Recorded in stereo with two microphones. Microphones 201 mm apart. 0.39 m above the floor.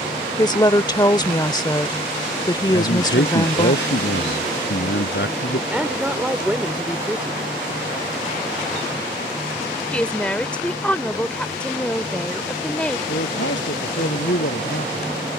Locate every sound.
0.4 s a woman speaking: 20° left (ahead or behind)
2.7 s a man speaking: 65° left (ahead or behind)
5.7 s a woman speaking: 5° right (ahead or behind)
9.9 s a woman speaking: 5° left (ahead or behind)
13.1 s a man speaking: 65° left (ahead or behind)